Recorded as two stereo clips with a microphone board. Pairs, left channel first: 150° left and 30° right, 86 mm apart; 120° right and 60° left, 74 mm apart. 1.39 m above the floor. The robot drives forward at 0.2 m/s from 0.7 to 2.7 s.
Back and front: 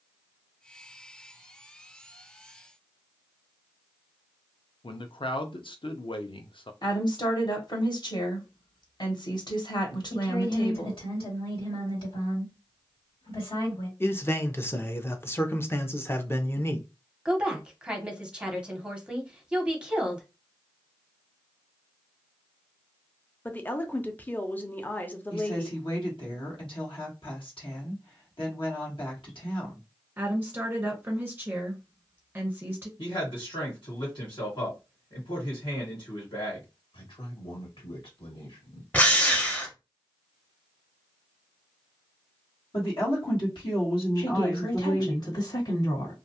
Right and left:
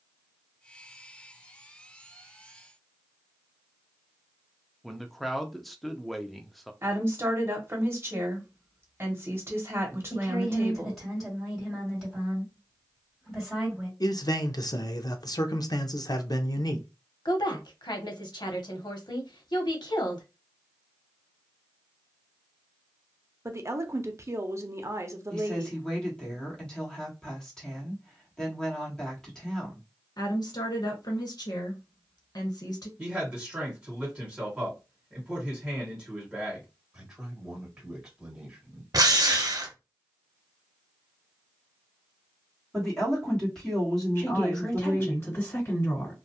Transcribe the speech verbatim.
When the crowd that stood waiting saw Adam started up from his chair and seized his hat which He lay on the carried him into the table. tent and laid him on the divan, beside which... It is vain to say that the circumstances have been unique. Go back, cried Missus Chatterton hoarsely. You'll be killed. But the eloquent appeal was in the eyes of the he lady. He says he waited there until half past ten, then went on back to town. Adam started up from his chair and seized his... He had the strength to lift himself up and put his hand into his bag. I tried one or two explanations. But the eloquent appeal was in the she eyes of the lady. She gave her attention to the second drawer.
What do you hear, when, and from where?
4.8 s a man speaking: 150° left, 0.5 m
6.8 s a woman speaking: 120° left, 1.0 m
10.1 s a woman speaking: 150° left, 1.6 m
14.0 s a man speaking: 150° right, 0.5 m
17.2 s a woman speaking: 110° right, 0.8 m
23.4 s a woman speaking: 90° left, 0.5 m
25.3 s a woman speaking: 160° left, 1.4 m
30.2 s a woman speaking: 100° right, 1.1 m
33.0 s a man speaking: 135° left, 1.6 m
36.9 s a man speaking: 145° left, 1.6 m
38.9 s a drill: 80° left, 0.8 m
42.7 s a woman speaking: 160° left, 1.4 m
44.1 s a woman speaking: 170° right, 1.8 m